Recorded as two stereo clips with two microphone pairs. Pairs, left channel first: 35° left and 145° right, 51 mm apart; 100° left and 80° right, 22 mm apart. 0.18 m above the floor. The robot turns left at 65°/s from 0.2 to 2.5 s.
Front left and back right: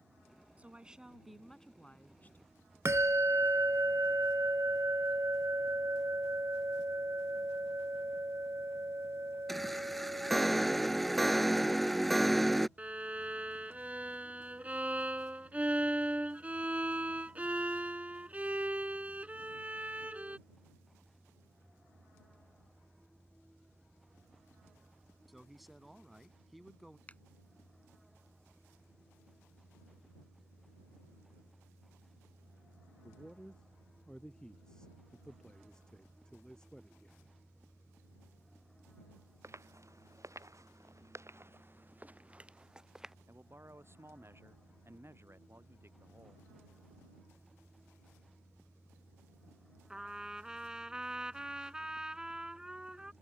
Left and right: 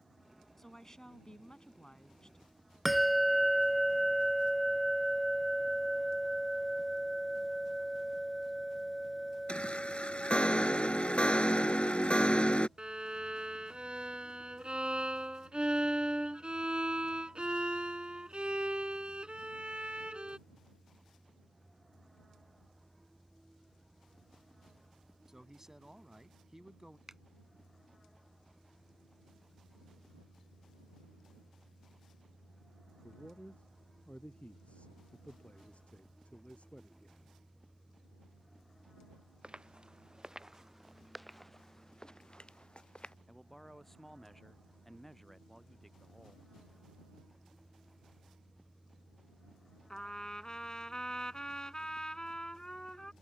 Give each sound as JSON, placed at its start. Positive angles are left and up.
{"t": 0.6, "sound": "a woman speaking", "azimuth_deg": 175}
{"t": 2.9, "sound": "a bell", "azimuth_deg": -165}
{"t": 9.5, "sound": "a chime", "azimuth_deg": 120}
{"t": 12.8, "sound": "a violin", "azimuth_deg": -90}
{"t": 25.3, "sound": "a man speaking", "azimuth_deg": -55}
{"t": 27.1, "sound": "a finger snap", "azimuth_deg": -10}
{"t": 33.0, "sound": "a man speaking", "azimuth_deg": 110}
{"t": 39.4, "sound": "footsteps", "azimuth_deg": -120}
{"t": 43.3, "sound": "a man speaking", "azimuth_deg": 180}
{"t": 49.9, "sound": "a trumpet", "azimuth_deg": 145}